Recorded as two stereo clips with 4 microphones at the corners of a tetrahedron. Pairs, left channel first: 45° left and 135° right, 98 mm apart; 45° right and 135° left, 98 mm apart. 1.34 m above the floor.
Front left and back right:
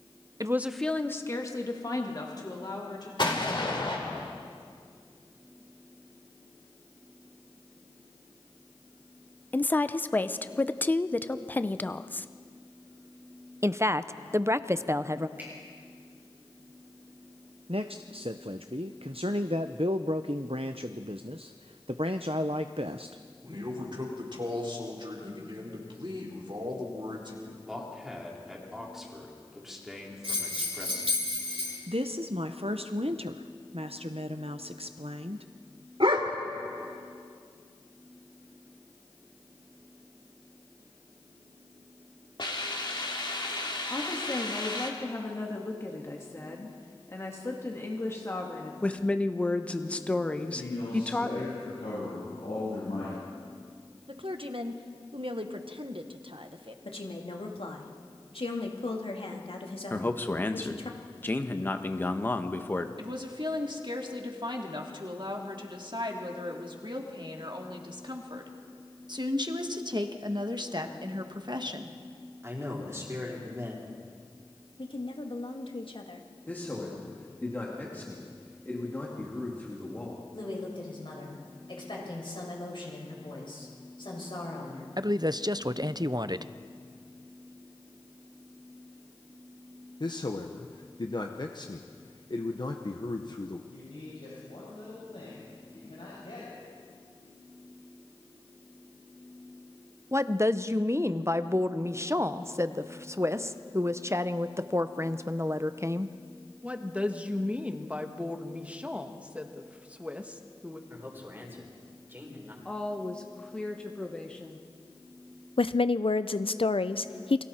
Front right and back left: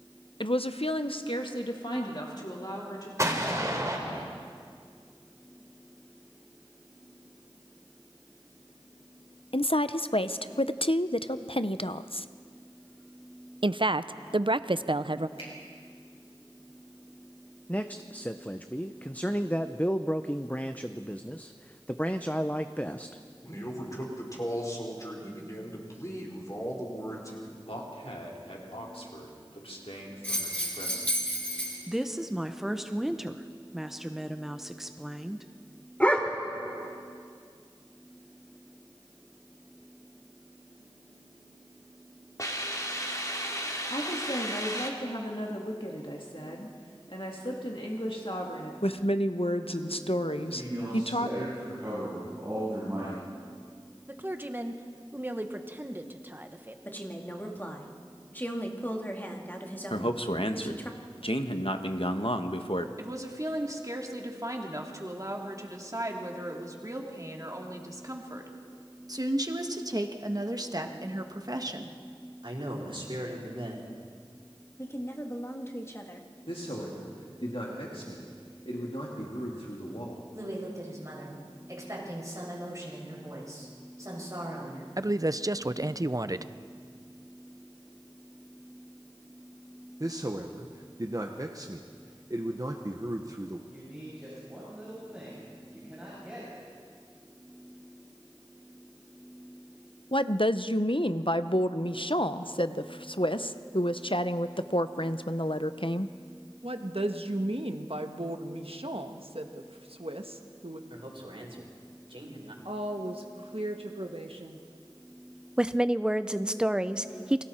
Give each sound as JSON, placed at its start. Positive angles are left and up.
{"t": 0.4, "sound": "a woman speaking", "azimuth_deg": -80, "distance_m": 0.7}
{"t": 3.2, "sound": "an explosion", "azimuth_deg": 80, "distance_m": 2.5}
{"t": 9.5, "sound": "a woman speaking", "azimuth_deg": -25, "distance_m": 0.6}
{"t": 13.6, "sound": "a woman speaking", "azimuth_deg": 165, "distance_m": 0.6}
{"t": 15.4, "sound": "a finger snap", "azimuth_deg": -65, "distance_m": 6.5}
{"t": 17.7, "sound": "a man speaking", "azimuth_deg": -120, "distance_m": 0.6}
{"t": 23.4, "sound": "a man speaking", "azimuth_deg": -100, "distance_m": 4.5}
{"t": 27.6, "sound": "a man speaking", "azimuth_deg": -50, "distance_m": 3.5}
{"t": 30.2, "sound": "a bell", "azimuth_deg": -120, "distance_m": 8.0}
{"t": 31.9, "sound": "a woman speaking", "azimuth_deg": -140, "distance_m": 0.8}
{"t": 36.0, "sound": "a dog barking", "azimuth_deg": -120, "distance_m": 1.7}
{"t": 42.4, "sound": "a hiss", "azimuth_deg": 10, "distance_m": 2.0}
{"t": 43.9, "sound": "a woman speaking", "azimuth_deg": -15, "distance_m": 1.9}
{"t": 48.8, "sound": "a woman speaking", "azimuth_deg": -30, "distance_m": 1.0}
{"t": 50.4, "sound": "a man speaking", "azimuth_deg": 65, "distance_m": 9.0}
{"t": 54.1, "sound": "a woman speaking", "azimuth_deg": -155, "distance_m": 1.4}
{"t": 56.9, "sound": "a woman speaking", "azimuth_deg": 25, "distance_m": 2.5}
{"t": 59.9, "sound": "a man speaking", "azimuth_deg": -25, "distance_m": 1.2}
{"t": 63.0, "sound": "a woman speaking", "azimuth_deg": -170, "distance_m": 2.5}
{"t": 69.1, "sound": "a woman speaking", "azimuth_deg": -175, "distance_m": 1.4}
{"t": 72.4, "sound": "a man speaking", "azimuth_deg": 165, "distance_m": 4.5}
{"t": 74.8, "sound": "a woman speaking", "azimuth_deg": 20, "distance_m": 1.9}
{"t": 76.5, "sound": "a man speaking", "azimuth_deg": -25, "distance_m": 2.5}
{"t": 80.3, "sound": "a woman speaking", "azimuth_deg": 80, "distance_m": 6.0}
{"t": 85.0, "sound": "a man speaking", "azimuth_deg": 180, "distance_m": 0.6}
{"t": 90.0, "sound": "a man speaking", "azimuth_deg": 85, "distance_m": 1.0}
{"t": 93.7, "sound": "a man speaking", "azimuth_deg": 55, "distance_m": 7.0}
{"t": 100.1, "sound": "a woman speaking", "azimuth_deg": -75, "distance_m": 0.7}
{"t": 106.6, "sound": "a woman speaking", "azimuth_deg": 150, "distance_m": 1.4}
{"t": 110.9, "sound": "a man speaking", "azimuth_deg": 155, "distance_m": 4.0}
{"t": 112.7, "sound": "a woman speaking", "azimuth_deg": 125, "distance_m": 1.3}
{"t": 115.6, "sound": "a woman speaking", "azimuth_deg": 55, "distance_m": 0.7}